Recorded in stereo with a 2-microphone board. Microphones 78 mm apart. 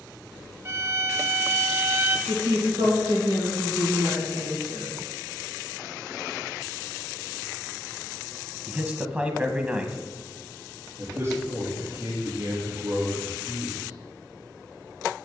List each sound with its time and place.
0.7 s a violin: 35° right (ahead or behind), 0.6 m
2.3 s a woman speaking: 65° right (ahead or behind), 1.7 m
8.7 s a man speaking: 20° right (ahead or behind), 1.1 m
11.0 s a man speaking: 45° right (ahead or behind), 3 m